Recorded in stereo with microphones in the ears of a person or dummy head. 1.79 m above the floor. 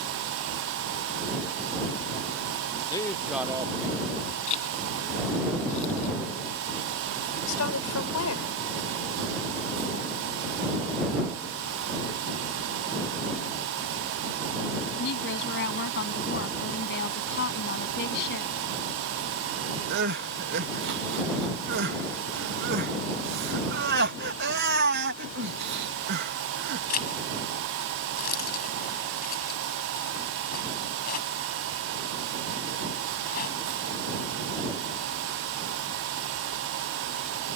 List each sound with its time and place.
2.9 s a man speaking: 20° left (ahead or behind); by 4.4 s 65° right (ahead or behind)
4.5 s a zipper: 35° left (ahead or behind)
7.5 s a woman speaking: 85° left
15.0 s a woman speaking: 60° left (ahead or behind)
19.9 s crying: 55° right (ahead or behind)
26.9 s a zipper: 50° left (ahead or behind)